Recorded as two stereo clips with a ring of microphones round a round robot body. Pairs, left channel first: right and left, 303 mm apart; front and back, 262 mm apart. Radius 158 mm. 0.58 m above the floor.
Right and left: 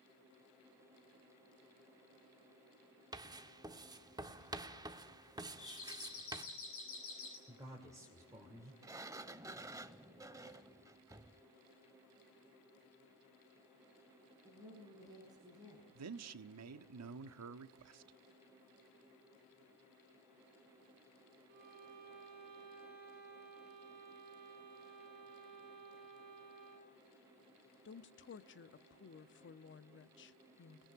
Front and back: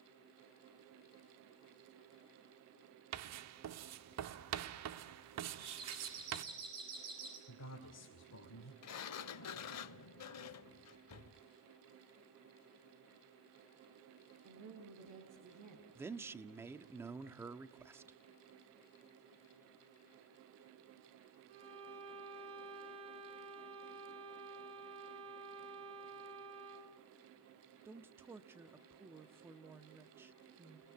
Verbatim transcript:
Goddess was born. Then she made known her request. Don't torture a poor, forlorn wretch. Hmm.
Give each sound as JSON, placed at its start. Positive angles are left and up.
{"t": 3.1, "sound": "writing", "azimuth_deg": 165, "distance_m": 1.1}
{"t": 5.6, "sound": "a doorbell", "azimuth_deg": -135, "distance_m": 8.0}
{"t": 7.5, "sound": "a man speaking", "azimuth_deg": 10, "distance_m": 2.5}
{"t": 8.8, "sound": "a sliding door", "azimuth_deg": 10, "distance_m": 0.5}
{"t": 14.4, "sound": "a woman speaking", "azimuth_deg": 170, "distance_m": 5.0}
{"t": 15.9, "sound": "a man speaking", "azimuth_deg": 100, "distance_m": 1.1}
{"t": 21.5, "sound": "a violin", "azimuth_deg": 150, "distance_m": 8.5}
{"t": 27.9, "sound": "a woman speaking", "azimuth_deg": -105, "distance_m": 0.8}